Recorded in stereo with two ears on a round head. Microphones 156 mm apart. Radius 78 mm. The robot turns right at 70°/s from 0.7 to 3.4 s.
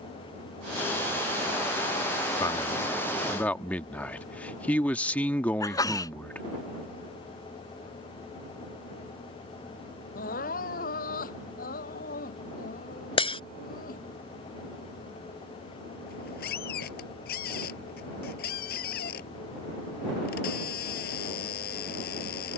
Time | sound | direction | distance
2.4 | a man speaking | 25° left (ahead or behind) | ?
5.6 | a sneeze | 20° left (ahead or behind) | ?
10.2 | crying | 55° left (ahead or behind) | ?
13.2 | breaking glass | 35° left (ahead or behind) | ?
16.1 | a squeak | 60° left (ahead or behind) | ?